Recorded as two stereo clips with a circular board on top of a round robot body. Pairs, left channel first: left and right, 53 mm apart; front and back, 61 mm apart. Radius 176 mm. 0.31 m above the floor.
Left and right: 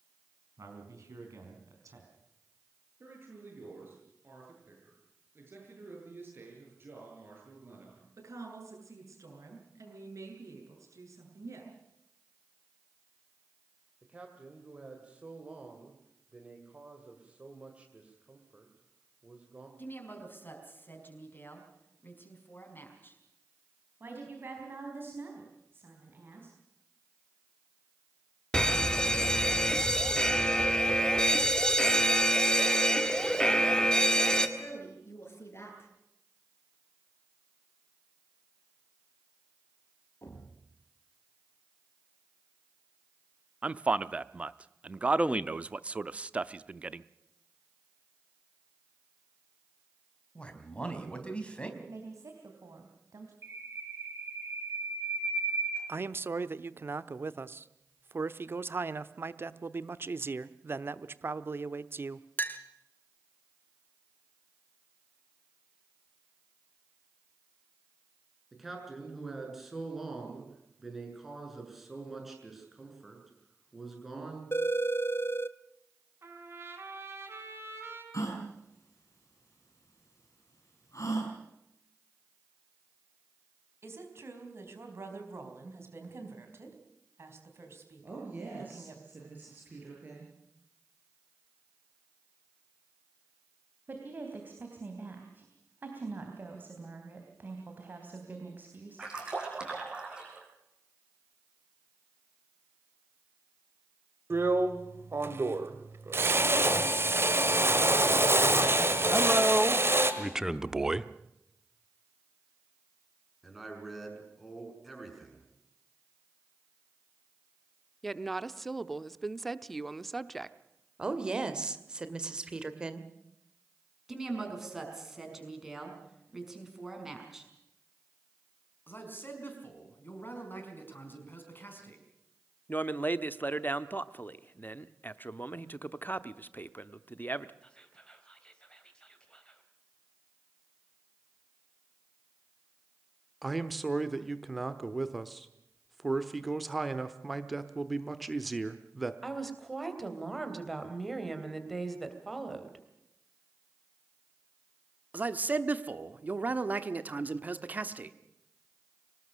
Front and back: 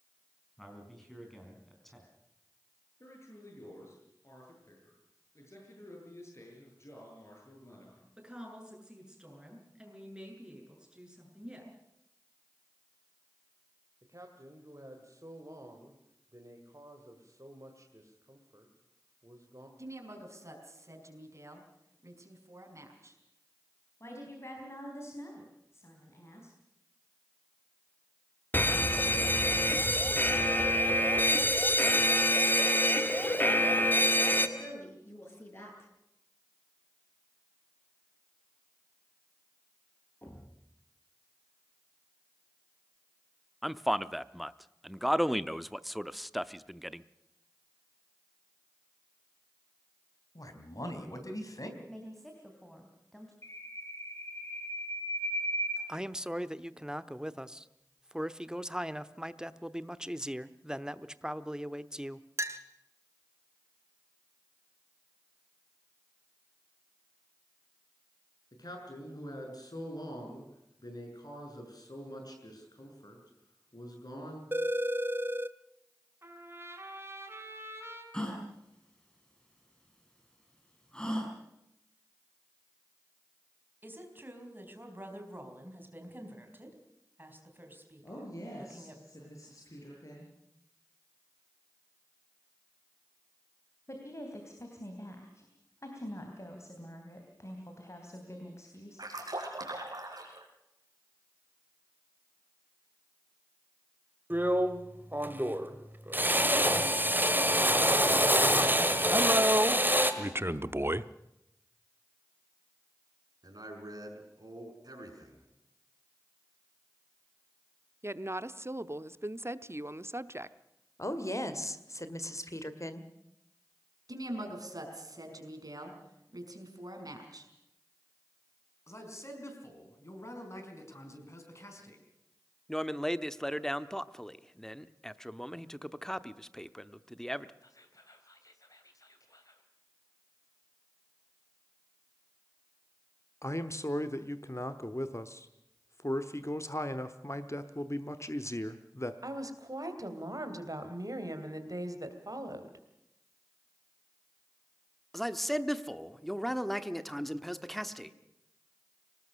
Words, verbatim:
I will be here again at ten. Very truly yours, Arthur Picker, executor of the estate of John Marshall Glenarm. The calm will succeed storm, and we may be able to do something yet. The captain, who had so long been a cause of so much discomfort, was gone. Give me a mug of suds, said Jimmie Dale, reaching for a match. Why did you grab him out of the snow? Simon asked. Surely you will see that. I'm fond of that mutt, and God only knows what sort of stuff he's been getting. Why, money? What did he think? Made him sick before, don't you? I am sorry that you cannot go with us, for if he goes high enough, my death will be much easier than that which probably awaits you. The captain, who had so long been a cause of so much discomfort, was gone. Is it true that your brother Roland has been converted? Asked the first speaker. Oh, yes, at... said Missus Peterpin. But Edith expects me back. I cannot go, said Margaret, thankful to have so good an excuse. Drill on door. Hello, returned the boy. And I read, oh, everything. Yet not a syllable has been said to you on the subject. Oh, yes, said Missus Peterkin. Give me a mug of suds, said Jimmie Dale, reaching for a match. As I'd said before, you're rather lacking at times in perspicacity. Norman laid this letter down thoughtfully. Then, after a moment, he took up a copy of his paper and looked at the advertisement. I am sorry that you cannot go with us, for if he goes high enough, my death will be much easier than... I was quite alarmed about Miriam in the days that followed. As I've said before, you're rather lacking at times in perspicacity.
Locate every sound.
0.6 s a man speaking: 85° right, 4.5 m
3.0 s a man speaking: 45° right, 8 m
8.2 s a woman speaking: 100° right, 8 m
14.0 s a man speaking: 155° right, 2.5 m
19.8 s a woman speaking: 145° left, 5 m
24.0 s a woman speaking: 45° right, 4.5 m
28.5 s a fire alarm: 25° left, 2 m
34.6 s a woman speaking: 50° left, 7.5 m
40.2 s a thud: 60° left, 4 m
43.6 s a man speaking: 90° right, 0.9 m
50.4 s a man speaking: 25° left, 4 m
51.8 s a woman speaking: 85° right, 3 m
53.4 s a bird: 45° right, 5.5 m
55.9 s a man speaking: 105° right, 1.1 m
62.4 s a clink: 140° left, 1.5 m
68.5 s a man speaking: straight ahead, 7.5 m
74.5 s a phone ringing: 125° left, 0.8 m
76.2 s a trumpet: 130° right, 5 m
78.1 s a gasp: 75° left, 7 m
83.8 s a woman speaking: 125° right, 4.5 m
88.0 s a woman speaking: 35° right, 8 m
93.9 s a woman speaking: 40° right, 3.5 m
99.0 s a splash: 165° right, 4.5 m
104.3 s a drill: 125° right, 1.8 m
109.1 s a man speaking: 165° right, 1.0 m
113.4 s a man speaking: 175° right, 6.5 m
118.0 s a woman speaking: 175° left, 1.1 m
121.0 s a woman speaking: 20° right, 2.5 m
124.1 s a woman speaking: 170° right, 5.5 m
128.9 s a man speaking: 40° left, 5 m
132.7 s a man speaking: 80° left, 1.1 m
137.6 s whispering: 20° left, 2.5 m
143.4 s a man speaking: straight ahead, 1.3 m
149.2 s a woman speaking: straight behind, 3 m
155.1 s a man speaking: 85° right, 1.5 m